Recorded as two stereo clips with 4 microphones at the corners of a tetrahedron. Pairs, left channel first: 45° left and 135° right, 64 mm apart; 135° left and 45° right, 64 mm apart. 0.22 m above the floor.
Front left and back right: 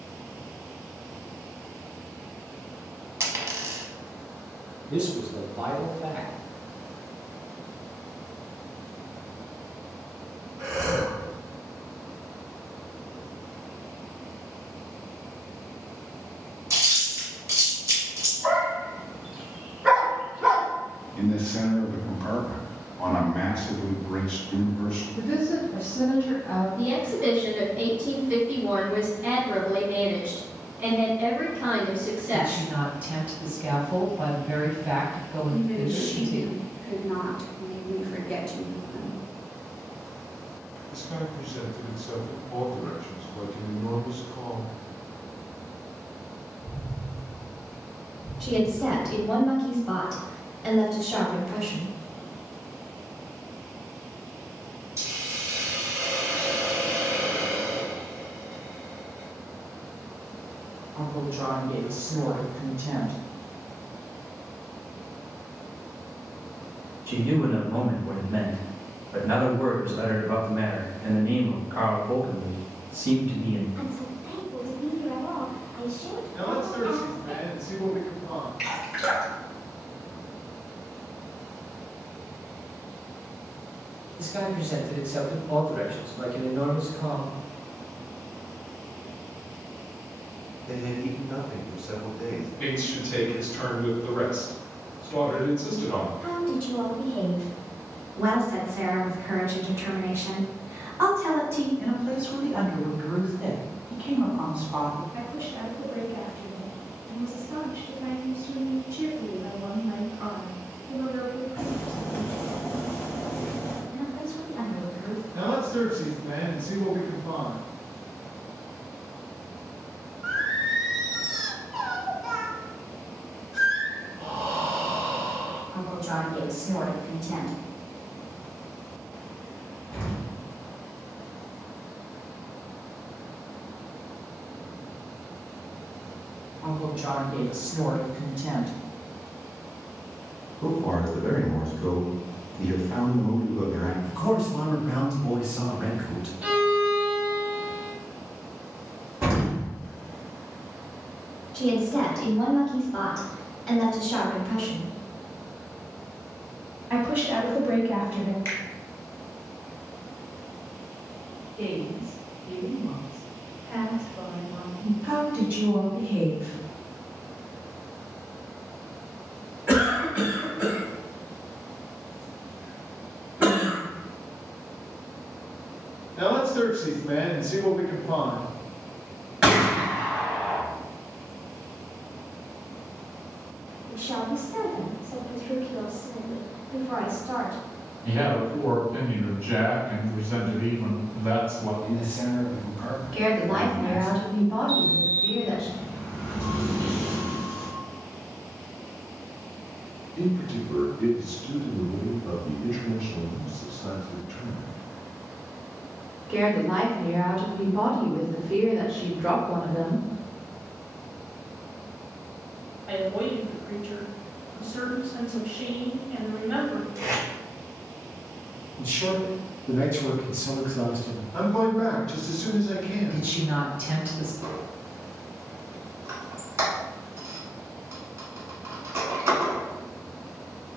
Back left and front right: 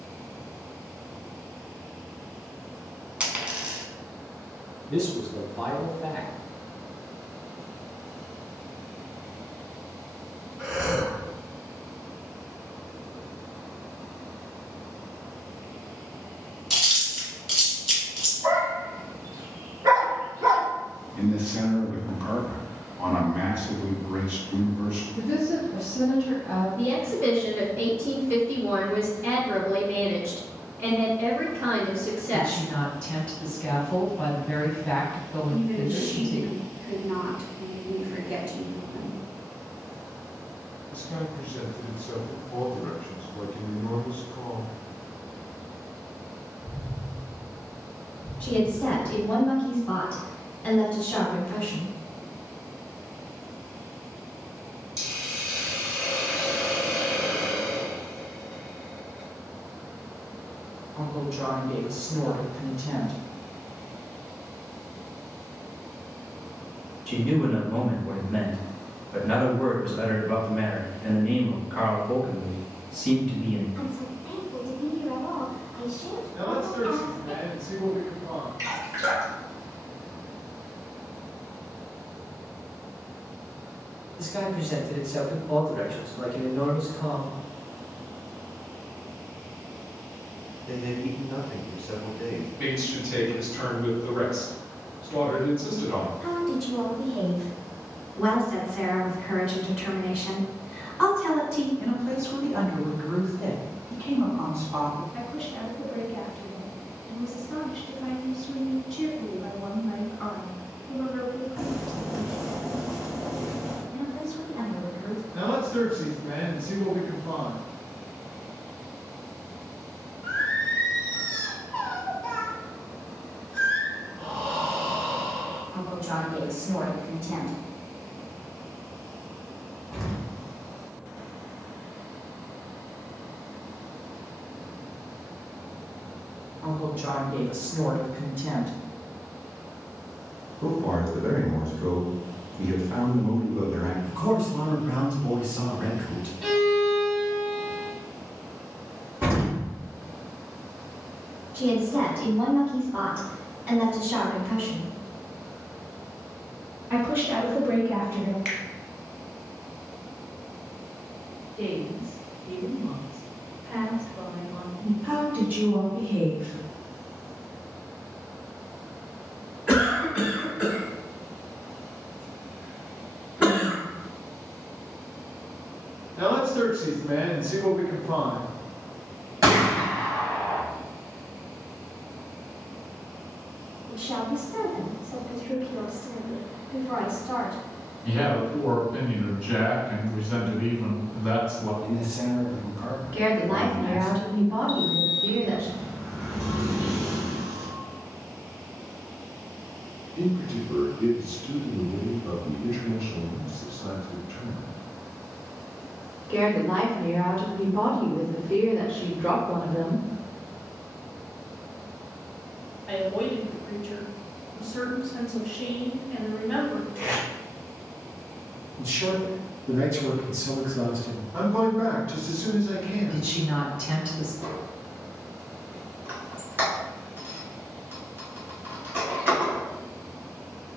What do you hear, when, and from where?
3.2 s a dropped coin: 110° right, 0.6 m
4.9 s a man speaking: 160° right, 0.9 m
10.6 s breathing: 110° right, 1.8 m
16.7 s chewing: 130° right, 1.4 m
18.4 s a dog barking: 55° right, 0.9 m
21.1 s a man speaking: 15° right, 1.1 m
25.1 s a woman speaking: 15° left, 1.4 m
26.8 s a woman speaking: 80° right, 1.7 m
32.3 s a woman speaking: 170° right, 1.1 m
35.5 s a woman speaking: 25° right, 1.1 m
40.9 s a man speaking: 135° left, 1.1 m
46.6 s an explosion: 65° right, 1.4 m
48.4 s a woman speaking: 135° left, 1.0 m
55.0 s a hiss: 125° right, 1.7 m
61.0 s a woman speaking: 125° right, 1.5 m
67.1 s a man speaking: 125° right, 1.5 m
73.8 s a woman speaking: 105° right, 1.1 m
76.3 s a man speaking: 35° right, 1.8 m
78.6 s dripping: 55° right, 1.3 m
84.2 s a man speaking: 115° right, 1.1 m
90.7 s a man speaking: 165° left, 0.9 m
92.6 s a man speaking: 15° right, 1.6 m
96.2 s a woman speaking: 65° left, 0.9 m
98.2 s a woman speaking: 120° right, 1.2 m
101.8 s a woman speaking: 75° right, 1.5 m
105.1 s a woman speaking: 135° right, 1.7 m
111.6 s boiling: 15° left, 1.1 m
113.9 s a woman speaking: 25° right, 1.8 m
115.3 s a man speaking: 90° right, 1.4 m
120.2 s singing: 145° left, 0.6 m
124.2 s breathing: 125° right, 1.5 m
125.7 s a woman speaking: 45° right, 1.6 m
129.9 s an explosion: 50° left, 1.2 m
136.6 s a woman speaking: 80° right, 1.4 m
140.6 s a man speaking: 30° right, 1.3 m
144.0 s a man speaking: 55° right, 1.4 m
146.4 s a violin: 115° right, 0.7 m
149.2 s an explosion: 70° right, 1.8 m
151.5 s a woman speaking: 25° right, 1.3 m
156.9 s a woman speaking: 80° right, 1.5 m
158.4 s a finger snap: 30° left, 0.9 m
161.6 s a woman speaking: 75° right, 1.6 m
165.0 s a woman speaking: 90° right, 1.5 m
169.7 s a cough: 100° right, 1.6 m
176.2 s a man speaking: 5° right, 1.1 m
179.4 s a gunshot: 60° right, 1.5 m
183.9 s a woman speaking: 110° right, 1.2 m
188.0 s a man speaking: 110° right, 1.9 m
191.8 s a man speaking: 40° left, 1.2 m
193.1 s a woman speaking: 65° right, 1.4 m
194.7 s a sliding door: 10° right, 1.2 m
200.2 s a man speaking: 45° right, 1.7 m
206.3 s a woman speaking: 75° right, 2.0 m
212.9 s a woman speaking: 115° right, 1.1 m
216.9 s tape being pulled: 105° right, 1.7 m
218.8 s a man speaking: 10° right, 1.7 m
221.3 s a man speaking: 25° right, 1.2 m
223.1 s a woman speaking: 105° right, 1.3 m
224.4 s a squeak: 95° right, 1.0 m